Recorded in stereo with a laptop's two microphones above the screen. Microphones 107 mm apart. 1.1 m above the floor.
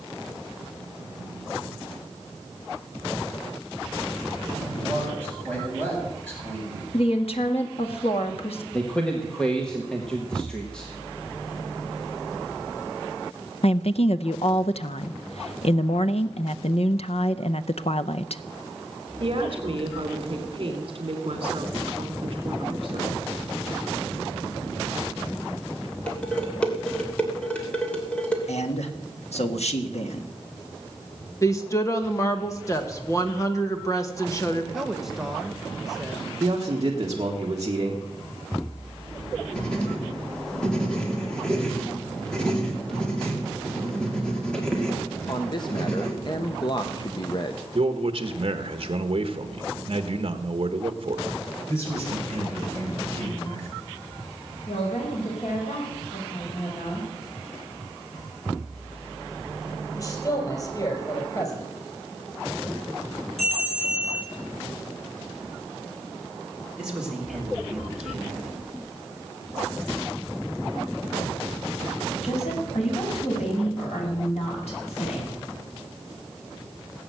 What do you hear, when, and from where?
4.6 s a man speaking: 15° left (ahead or behind), 8 m
6.9 s a woman speaking: 60° left (ahead or behind), 2 m
8.7 s a man speaking: 10° left (ahead or behind), 1.4 m
13.6 s a woman speaking: 70° left (ahead or behind), 0.6 m
19.2 s a woman speaking: 50° right (ahead or behind), 3 m
26.1 s dishes clattering: 10° left (ahead or behind), 2.5 m
28.5 s a man speaking: 80° left, 1.7 m
31.4 s a woman speaking: 30° left (ahead or behind), 1.2 m
34.7 s a man speaking: centre (ahead or behind), 1.1 m
36.4 s a man speaking: 35° right (ahead or behind), 1.6 m
39.5 s writing: 10° left (ahead or behind), 2.5 m
45.1 s a man speaking: 45° left (ahead or behind), 0.9 m
47.8 s a man speaking: 55° right (ahead or behind), 1.3 m
51.7 s a man speaking: 25° left (ahead or behind), 5.5 m
54.7 s a woman speaking: 80° left, 5 m
59.9 s a man speaking: 35° left (ahead or behind), 6 m
63.4 s a bell: 65° left (ahead or behind), 9 m
66.8 s a man speaking: 5° right (ahead or behind), 3 m
72.2 s a woman speaking: 80° left, 7.5 m